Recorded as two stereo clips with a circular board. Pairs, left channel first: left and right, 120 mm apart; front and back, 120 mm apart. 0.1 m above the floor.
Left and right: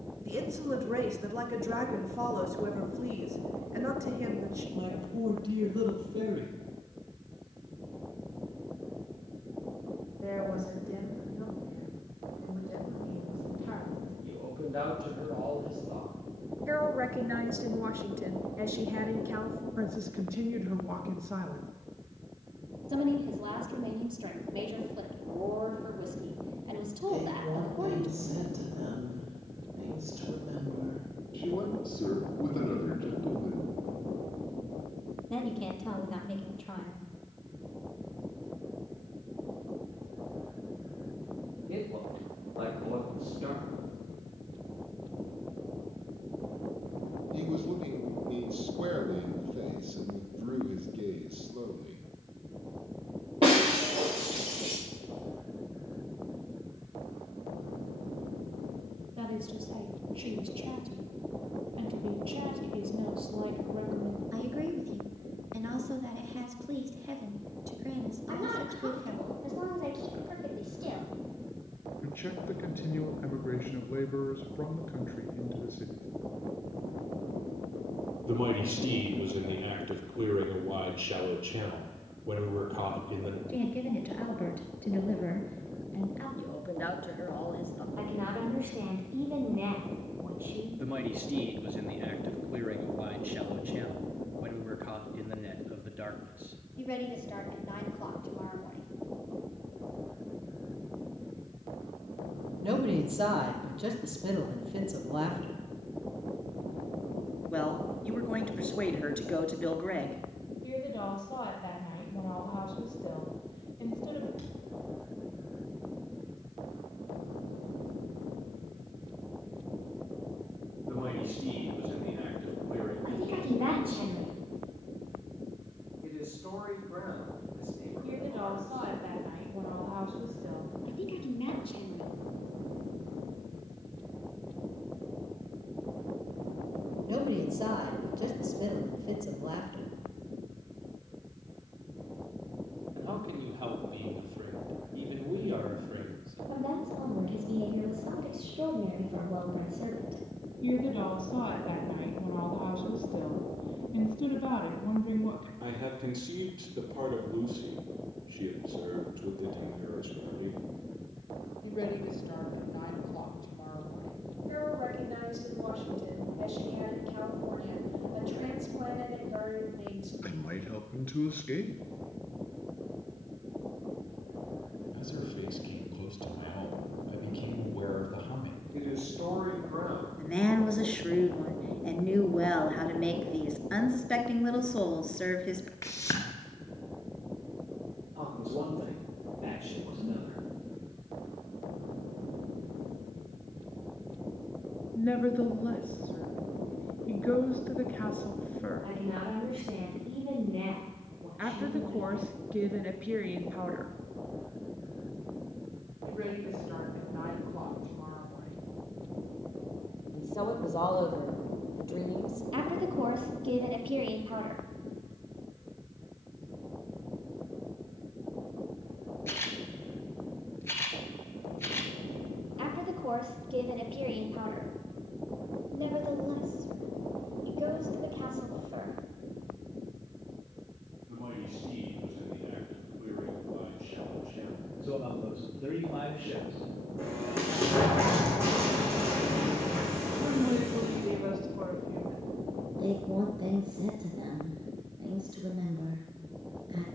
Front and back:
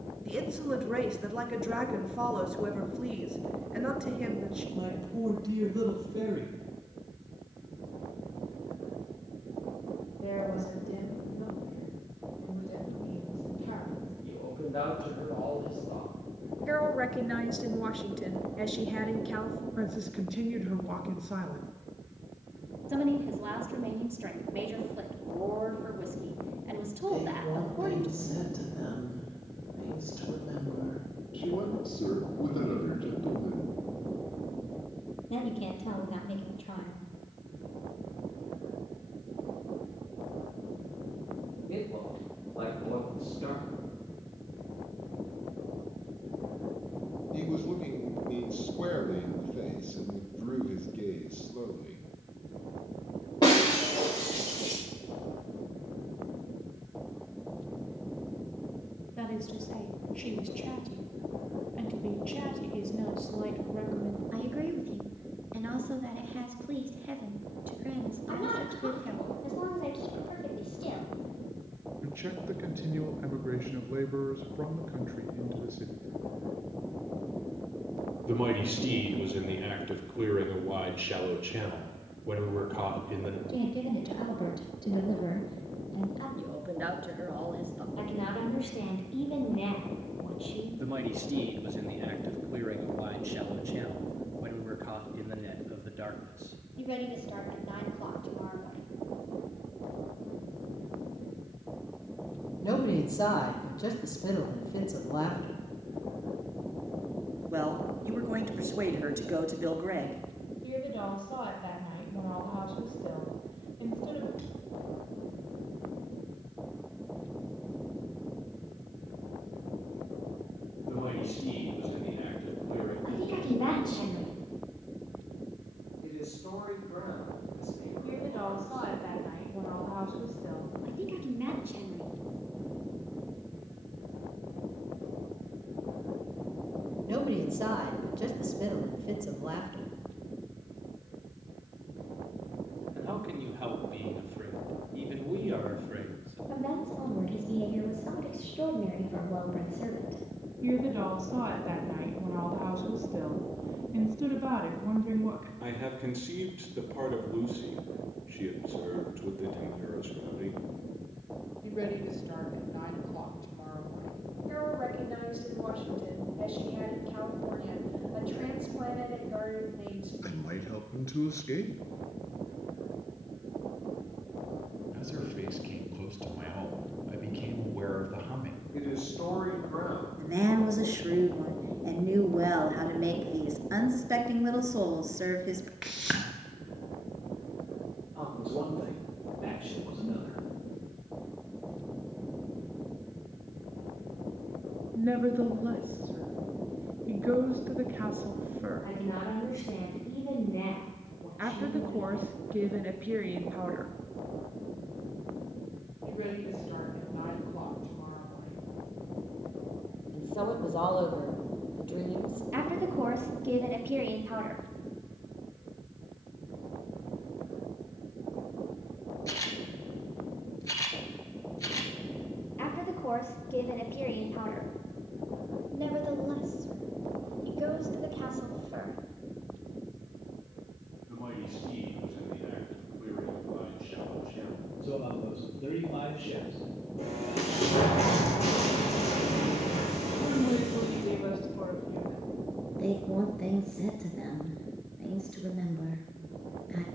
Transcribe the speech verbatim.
The insolent race that like a dragon follows whoever flees, and unto him the ch- My poor dear little fairy. There was a dim note within Queen's heart. He opened out to her all his thought. Carol recognized in Washington, as she had in California. Frances continued her walk in silence. Summoning his last remaining strength, Major Flint roared for whiskey, and was told that, according to said to them, things to remember. She went to surf with another gentleman. That you can't tell without making a try. It looked like Boyle's stern. He was looking me squarely in the face and withdrew his gaze slowly. That is to say, she is chatty. And to be chatty is no slight criminal. I agree with you. And also that it has pleased heaven to grant us all such good health. As long as I keep perfectly still. To check the continual emigration of laborers from the country into the cities. The mighty steed was in the act of clearing a wide, shallow channel when we were caught in the... She had given it to Albert to deliver, and Albert opened out to her all his thoughts. I cannot understand even now what she... The mighty steed was in the act of clearing a wide, shallow channel when we were caught in the net of the darkness. Be ready to start at nine o'clock tomorrow morning. Nobody inside, but just the spittle and fits of laughter. Well, you were going to persuade her to go to Bill Gregg. Fear the dog saw it that night when all the house was still. Instead of... The mighty steed was in the act of clearing... I think I can manage, Henry. It is story ground, this neighborhood. Fear the dog saw it that night when all the house was still. I think I can manage, Henry. Nobody inside, but just the spittle and fits of laughter. And how can you help being afraid? Even we are afraid. From thence onward, his behavior was somewhat extraordinary for a well-bred servant. Here the dog saw it that night when all the house was still, and stood about it, wondering what... I have conceived the part of Lucy, she observed with the demurest gravity. Be ready to start at nine o'clock tomorrow morning. Carol recognized in Washington, as she had in California, a transplanted and guarded maid. I might help him to escape. As her face came close to my own, I became aware of the humming. It is story ground. The man was a shrewd one, and knew well how to make these unsuspecting little souls serve his... Talk was one thing, action was another. Nevertheless, sir, he goes to the castle first. I cannot understand even now. After the course, give an Empyrean powder. Be ready to start at nine o'clock tomorrow morning. And so it was all over again. The dreams. After the course, gave an Empyrean powder. After the course, gave an Empyrean powder. Nevertheless, sir, he goes to the castle fur. The mighty steed was in the act of clearing a wide, shallow channel. So of those thirty-five ships... When will you leave us for a few minutes? They fourth things said to them, things to remember.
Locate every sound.
0.2 s a woman speaking: 105° right, 1.6 m
4.8 s a man speaking: 125° right, 3 m
10.2 s a woman speaking: 10° right, 4.5 m
14.2 s a man speaking: 40° right, 6 m
16.7 s a woman speaking: 85° right, 1.1 m
19.8 s a woman speaking: 95° right, 1.2 m
22.9 s a woman speaking: 115° right, 2 m
27.1 s a woman speaking: 75° right, 4.5 m
31.3 s a man speaking: 20° left, 2.5 m
35.3 s a woman speaking: 5° left, 2.5 m
41.7 s a man speaking: 50° right, 6.5 m
47.3 s a man speaking: 80° right, 1.9 m
53.4 s breaking glass: 50° right, 6.5 m
59.1 s a woman speaking: 80° right, 2.5 m
64.3 s a woman speaking: 120° right, 1.8 m
68.3 s a woman speaking: 35° right, 3.5 m
72.0 s a man speaking: 140° left, 1.5 m
78.3 s a man speaking: 115° right, 2.5 m
83.5 s a woman speaking: 20° left, 1.7 m
86.4 s a man speaking: 135° left, 1.1 m
88.0 s a woman speaking: 20° right, 3 m
90.8 s a man speaking: 150° right, 1.3 m
96.8 s a woman speaking: 20° left, 2.5 m
102.6 s a woman speaking: 55° right, 2.5 m
107.5 s a man speaking: 155° left, 1.2 m
110.6 s a woman speaking: 30° left, 2.5 m
114.4 s a thud: 70° right, 6.5 m
120.9 s a man speaking: 15° right, 4.5 m
123.0 s a woman speaking: 50° right, 6.5 m
126.0 s a man speaking: 15° right, 5.5 m
128.0 s a woman speaking: 75° right, 3.5 m
130.8 s a woman speaking: 110° left, 2 m
137.0 s a woman speaking: 125° right, 2.5 m
142.9 s a man speaking: 115° right, 2 m
146.5 s a woman speaking: 75° right, 2 m
150.6 s a woman speaking: 120° left, 1.9 m
155.6 s a man speaking: 120° right, 2 m
161.6 s a woman speaking: 50° left, 2 m
164.5 s a woman speaking: 100° right, 3.5 m
170.2 s a man speaking: 30° left, 1.2 m
174.9 s a man speaking: 105° left, 2.5 m
178.7 s a man speaking: 65° right, 5 m
180.2 s a woman speaking: 165° left, 1.1 m
185.8 s a whoosh: 95° left, 1.7 m
188.2 s a man speaking: 70° right, 5.5 m
194.9 s a woman speaking: 145° left, 1.1 m
198.8 s a woman speaking: 60° right, 2.5 m
201.4 s a woman speaking: 140° right, 1.2 m
206.0 s a woman speaking: 25° right, 5 m
210.1 s a woman speaking: 35° left, 2.5 m
212.5 s a woman speaking: 115° right, 1.8 m
219.3 s a camera shutter: 35° left, 1.6 m
222.6 s a woman speaking: 65° right, 2 m
225.7 s a woman speaking: 130° right, 2 m
231.1 s a man speaking: 90° right, 4.5 m
234.8 s a man speaking: 15° right, 6 m
237.0 s an explosion: 20° right, 4.5 m
240.2 s a woman speaking: 35° right, 3 m
242.8 s a woman speaking: 80° right, 1.6 m